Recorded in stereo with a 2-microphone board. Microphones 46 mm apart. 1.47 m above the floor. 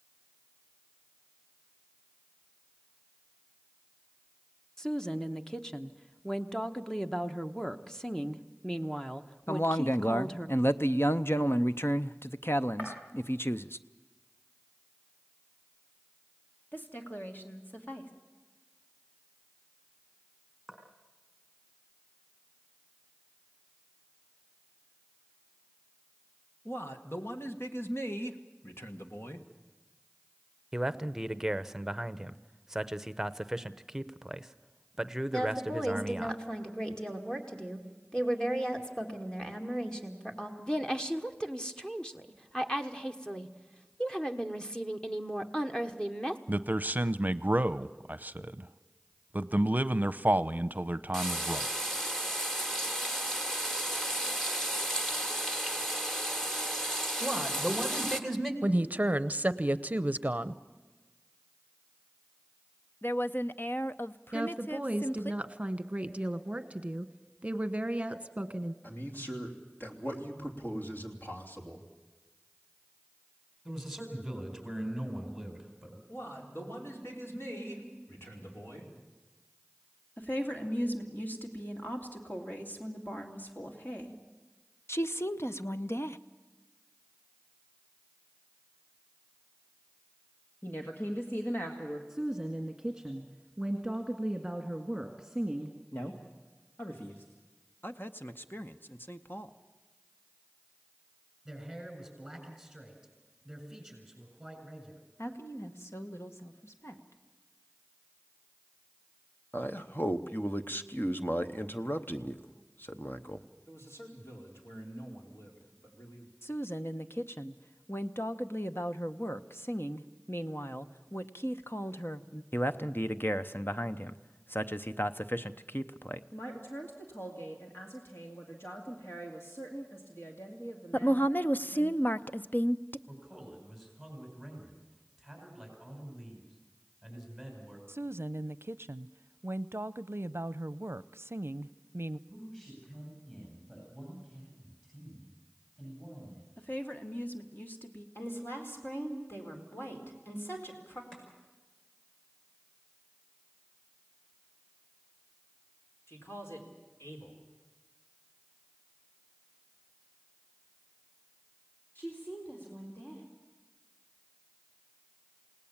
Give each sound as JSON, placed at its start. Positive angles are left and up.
{"t": 4.8, "sound": "a woman speaking", "side_deg": 10, "distance_m": 1.0}
{"t": 9.5, "sound": "a man speaking", "side_deg": 65, "distance_m": 0.6}
{"t": 12.8, "sound": "footsteps", "side_deg": 50, "distance_m": 8.5}
{"t": 16.7, "sound": "a woman speaking", "side_deg": 50, "distance_m": 2.0}
{"t": 20.7, "sound": "footsteps", "side_deg": 10, "distance_m": 4.5}
{"t": 26.6, "sound": "a man speaking", "side_deg": 65, "distance_m": 1.5}
{"t": 30.7, "sound": "a man speaking", "side_deg": -10, "distance_m": 0.8}
{"t": 35.3, "sound": "a woman speaking", "side_deg": 15, "distance_m": 2.5}
{"t": 40.6, "sound": "a woman speaking", "side_deg": 20, "distance_m": 1.3}
{"t": 46.5, "sound": "a man speaking", "side_deg": -40, "distance_m": 0.7}
{"t": 51.1, "sound": "frying", "side_deg": 10, "distance_m": 1.4}
{"t": 57.2, "sound": "a man speaking", "side_deg": 5, "distance_m": 2.5}
{"t": 58.6, "sound": "a woman speaking", "side_deg": -40, "distance_m": 0.7}
{"t": 63.0, "sound": "a woman speaking", "side_deg": 55, "distance_m": 0.6}
{"t": 64.3, "sound": "a woman speaking", "side_deg": -30, "distance_m": 1.3}
{"t": 68.8, "sound": "a man speaking", "side_deg": 45, "distance_m": 3.0}
{"t": 73.7, "sound": "a man speaking", "side_deg": 0, "distance_m": 4.5}
{"t": 76.1, "sound": "a man speaking", "side_deg": 70, "distance_m": 5.0}
{"t": 80.2, "sound": "a woman speaking", "side_deg": 45, "distance_m": 2.5}
{"t": 84.9, "sound": "a woman speaking", "side_deg": 80, "distance_m": 0.8}
{"t": 90.6, "sound": "a woman speaking", "side_deg": 55, "distance_m": 1.8}
{"t": 92.1, "sound": "a woman speaking", "side_deg": -5, "distance_m": 1.9}
{"t": 95.9, "sound": "a man speaking", "side_deg": 60, "distance_m": 1.8}
{"t": 97.8, "sound": "a man speaking", "side_deg": 55, "distance_m": 0.8}
{"t": 101.5, "sound": "a man speaking", "side_deg": -5, "distance_m": 7.5}
{"t": 105.2, "sound": "a woman speaking", "side_deg": 90, "distance_m": 1.5}
{"t": 109.5, "sound": "a man speaking", "side_deg": 50, "distance_m": 1.0}
{"t": 113.7, "sound": "a man speaking", "side_deg": 85, "distance_m": 4.5}
{"t": 116.4, "sound": "a woman speaking", "side_deg": 70, "distance_m": 0.9}
{"t": 122.5, "sound": "a man speaking", "side_deg": 55, "distance_m": 0.7}
{"t": 126.3, "sound": "a woman speaking", "side_deg": 65, "distance_m": 2.5}
{"t": 130.9, "sound": "a woman speaking", "side_deg": 45, "distance_m": 0.6}
{"t": 133.1, "sound": "a man speaking", "side_deg": 5, "distance_m": 6.0}
{"t": 137.9, "sound": "a woman speaking", "side_deg": -70, "distance_m": 0.6}
{"t": 142.3, "sound": "a man speaking", "side_deg": 20, "distance_m": 9.5}
{"t": 146.6, "sound": "a woman speaking", "side_deg": 45, "distance_m": 1.7}
{"t": 148.2, "sound": "a woman speaking", "side_deg": 65, "distance_m": 4.5}
{"t": 151.1, "sound": "chopping", "side_deg": 15, "distance_m": 8.0}
{"t": 156.1, "sound": "a man speaking", "side_deg": 80, "distance_m": 4.0}
{"t": 161.9, "sound": "a woman speaking", "side_deg": 45, "distance_m": 3.5}